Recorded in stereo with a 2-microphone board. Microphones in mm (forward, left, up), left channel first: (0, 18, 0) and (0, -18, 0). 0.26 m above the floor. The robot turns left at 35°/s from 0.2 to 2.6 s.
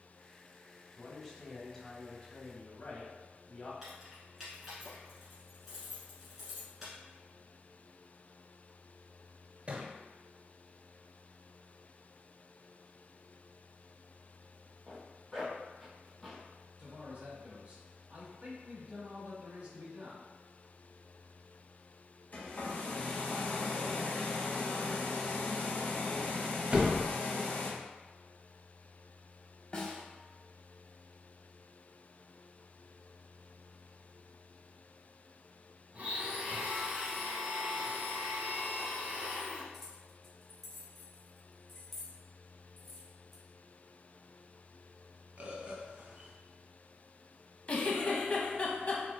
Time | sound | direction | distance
1.0 | a man speaking | 175° left | 1.1 m
3.8 | keys jangling | 10° right (ahead or behind) | 1.9 m
9.7 | a thud | 40° right (ahead or behind) | 0.8 m
14.9 | a zipper | centre (ahead or behind) | 2.0 m
16.8 | a man speaking | 40° right (ahead or behind) | 1.2 m
22.3 | a hair dryer | 45° left (ahead or behind) | 0.8 m
26.7 | a door slam | 35° right (ahead or behind) | 0.8 m
29.7 | a snare drum | 30° left (ahead or behind) | 0.9 m
35.9 | a blender | 45° right (ahead or behind) | 1.5 m
39.7 | keys jangling | 5° left (ahead or behind) | 1.3 m
45.4 | a bird | 45° right (ahead or behind) | 0.8 m
47.7 | a giggle | 35° left (ahead or behind) | 0.8 m